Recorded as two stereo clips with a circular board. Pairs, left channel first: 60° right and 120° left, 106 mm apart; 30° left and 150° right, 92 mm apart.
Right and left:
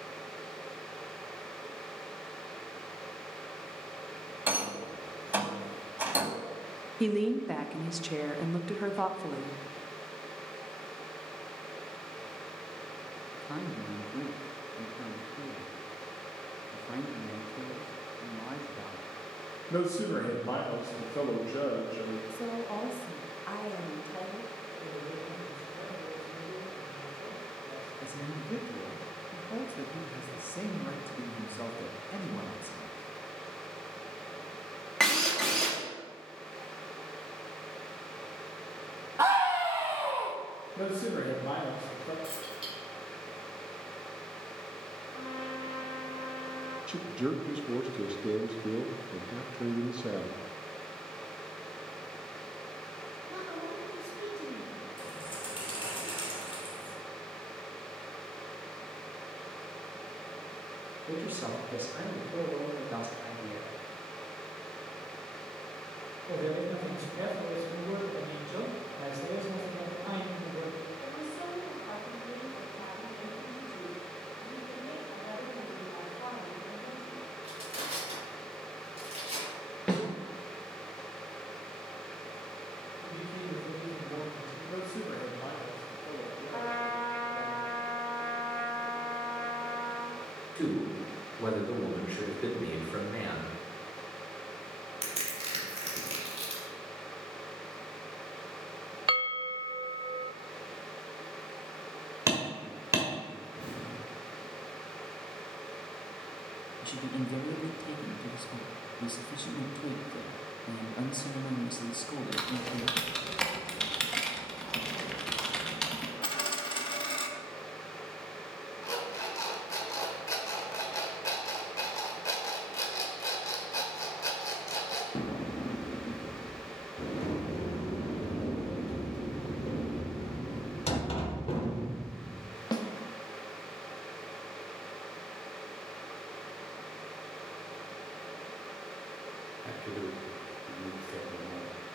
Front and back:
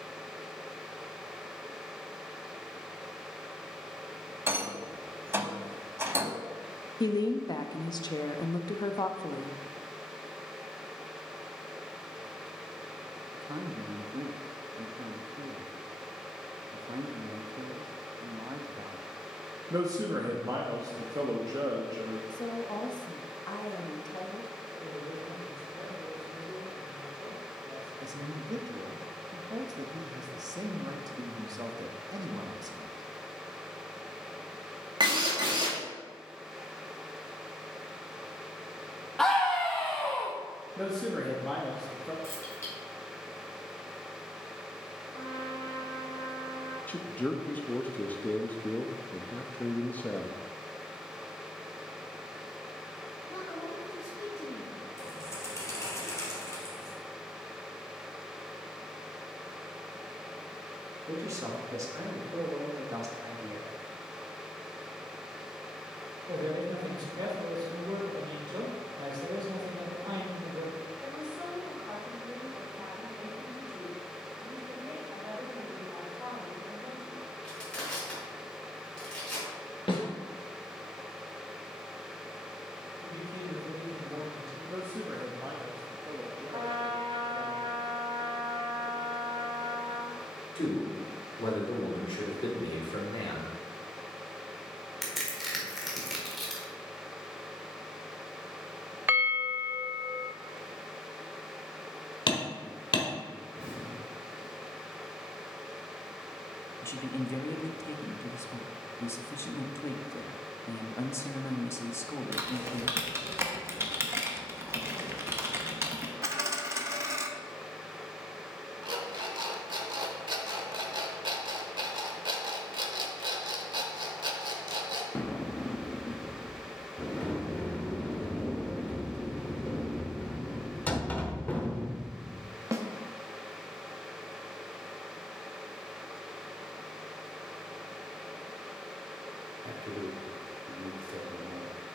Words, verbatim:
He leaned back in his chair and looked at her thoughtfully. Time management and time too. Frank management and life balance. No sooner had Miles, the fellow judge, and so also I am entitled to the as an individual, he holds that he has the same right to be himself that anyone else has. No sooner had Miles Chip jerked his horse to a standstill and half turned in the saddle. Hold yourself, because I am a little over the best idea. Well, there is nothing superfluous in the word of an angel, as there is nothing unkind in the word. Two, whether the woman should have been made from man. It should be invariably taken to the spot, be sufficiently twigged there, and unceremoniously scolded and cleared. After the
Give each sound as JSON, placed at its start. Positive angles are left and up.
{"t": 4.5, "sound": "a rattle", "azimuth_deg": 175, "distance_m": 0.6}
{"t": 7.0, "sound": "a woman speaking", "azimuth_deg": 30, "distance_m": 0.5}
{"t": 13.3, "sound": "a man speaking", "azimuth_deg": -145, "distance_m": 0.6}
{"t": 19.7, "sound": "a man speaking", "azimuth_deg": -110, "distance_m": 0.8}
{"t": 22.3, "sound": "a woman speaking", "azimuth_deg": 5, "distance_m": 0.7}
{"t": 24.8, "sound": "a man speaking", "azimuth_deg": 110, "distance_m": 2.0}
{"t": 28.0, "sound": "a man speaking", "azimuth_deg": -125, "distance_m": 0.7}
{"t": 35.0, "sound": "a drill", "azimuth_deg": -145, "distance_m": 1.4}
{"t": 39.2, "sound": "a scream", "azimuth_deg": 105, "distance_m": 0.8}
{"t": 40.8, "sound": "a man speaking", "azimuth_deg": -60, "distance_m": 1.0}
{"t": 42.2, "sound": "keys jangling", "azimuth_deg": 90, "distance_m": 3.0}
{"t": 45.1, "sound": "a trumpet", "azimuth_deg": -30, "distance_m": 3.0}
{"t": 46.9, "sound": "a man speaking", "azimuth_deg": 55, "distance_m": 0.6}
{"t": 53.3, "sound": "a woman speaking", "azimuth_deg": 70, "distance_m": 1.4}
{"t": 55.0, "sound": "a bird", "azimuth_deg": -25, "distance_m": 3.0}
{"t": 61.1, "sound": "a man speaking", "azimuth_deg": 180, "distance_m": 1.4}
{"t": 66.3, "sound": "a man speaking", "azimuth_deg": 175, "distance_m": 2.0}
{"t": 71.0, "sound": "a woman speaking", "azimuth_deg": -80, "distance_m": 3.5}
{"t": 77.4, "sound": "crushing", "azimuth_deg": 110, "distance_m": 4.0}
{"t": 79.9, "sound": "a snare drum", "azimuth_deg": 20, "distance_m": 3.0}
{"t": 83.0, "sound": "a man speaking", "azimuth_deg": 160, "distance_m": 3.5}
{"t": 84.7, "sound": "a man speaking", "azimuth_deg": -95, "distance_m": 0.7}
{"t": 86.5, "sound": "a trumpet", "azimuth_deg": -130, "distance_m": 1.4}
{"t": 90.5, "sound": "a man speaking", "azimuth_deg": 15, "distance_m": 1.8}
{"t": 95.0, "sound": "a crack", "azimuth_deg": 120, "distance_m": 1.6}
{"t": 99.1, "sound": "a bell", "azimuth_deg": 150, "distance_m": 0.6}
{"t": 102.3, "sound": "hammering", "azimuth_deg": 60, "distance_m": 1.4}
{"t": 103.6, "sound": "an explosion", "azimuth_deg": 145, "distance_m": 3.5}
{"t": 106.8, "sound": "a man speaking", "azimuth_deg": -25, "distance_m": 0.7}
{"t": 112.3, "sound": "typing on a keyboard", "azimuth_deg": -135, "distance_m": 0.9}
{"t": 116.2, "sound": "a dropped coin", "azimuth_deg": -95, "distance_m": 0.7}
{"t": 118.8, "sound": "an alarm clock", "azimuth_deg": -120, "distance_m": 1.1}
{"t": 125.2, "sound": "an explosion", "azimuth_deg": -35, "distance_m": 0.5}
{"t": 127.0, "sound": "a sliding door", "azimuth_deg": -40, "distance_m": 1.1}
{"t": 132.7, "sound": "a snare drum", "azimuth_deg": -100, "distance_m": 0.8}
{"t": 139.6, "sound": "a man speaking", "azimuth_deg": -165, "distance_m": 1.4}